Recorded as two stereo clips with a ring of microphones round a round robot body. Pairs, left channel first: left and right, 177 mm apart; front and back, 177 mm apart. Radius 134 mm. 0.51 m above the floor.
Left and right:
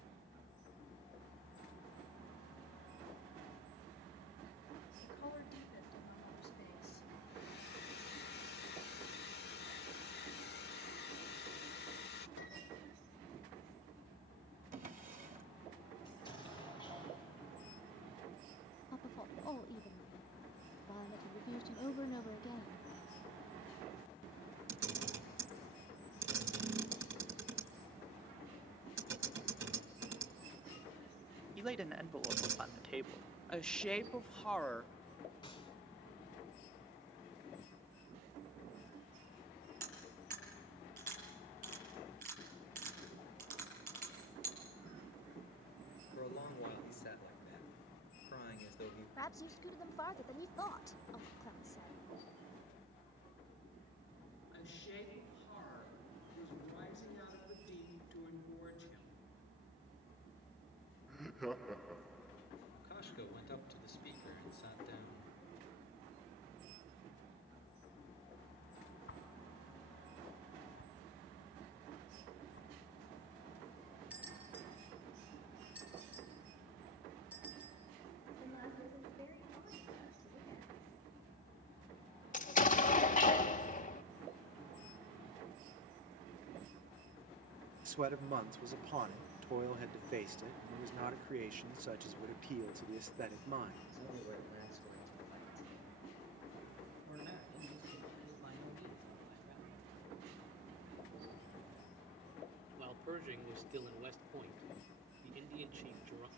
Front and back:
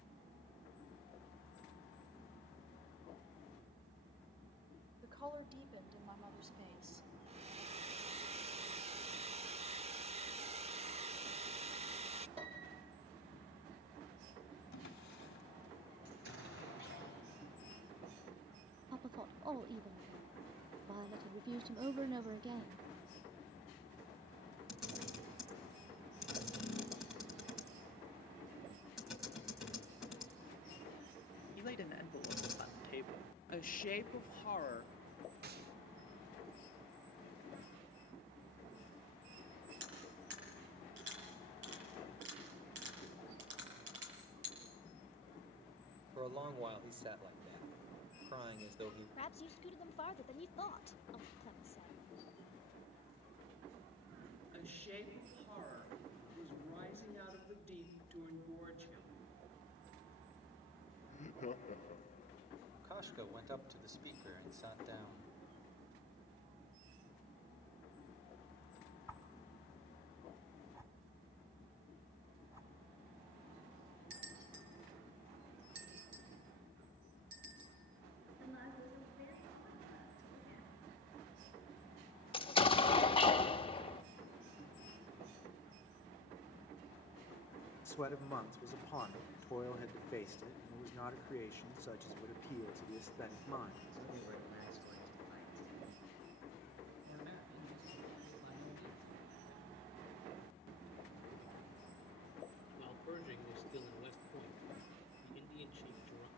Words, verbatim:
The color deepened in my mother's face. Papa fought all evenly, Violet had refused him over and over again. He laid an envelope upon the table. A shape of horror. For a long while he sat like that, crying as though he... Perhaps you scooted them farther than you thought, Uncle Clem said. A shape of horror was rising out of the deep to engorge him. Koshka went up to the speaker and sat down. The mug was a very odd mug to look at. The sweat of months was upon it, toil had defaced it, and it was not a creation such as would appeal to the aesthetic mind. It's only where the master has the finest ink. For a napkin, this book was by no means a fine replica. While Pershing was still in West Point, the Indian chief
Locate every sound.
5.0 s a woman speaking: 115° left, 3 m; by 7.1 s 125° left, 4 m
7.3 s a hair dryer: 125° left, 0.7 m
12.4 s a piano: 125° left, 7 m
14.7 s a drawer: 45° right, 1.6 m
16.1 s an explosion: 165° right, 6 m
18.9 s a woman speaking: 135° left, 0.7 m
24.7 s a camera shutter: 90° right, 3.5 m
31.6 s a man speaking: 5° right, 1.0 m
33.5 s a woman speaking: 5° left, 0.9 m
35.4 s a gunshot: 160° left, 1.1 m
39.8 s cutlery clinking: 145° right, 6.5 m
46.1 s a man speaking: 120° left, 1.9 m
49.2 s a woman speaking: 30° left, 0.8 m
54.5 s a woman speaking: 125° left, 8 m
61.1 s laughter: straight ahead, 0.8 m
62.7 s a man speaking: 110° left, 3 m
69.1 s a whoosh: 105° left, 3 m
74.1 s a bell: 175° right, 7 m
78.4 s a woman speaking: 150° right, 8.5 m
82.3 s an explosion: 55° left, 1.0 m
87.8 s a man speaking: 75° right, 1.1 m
93.9 s a man speaking: 155° right, 9 m
97.0 s a man speaking: 135° right, 4 m
102.8 s a man speaking: 55° right, 2 m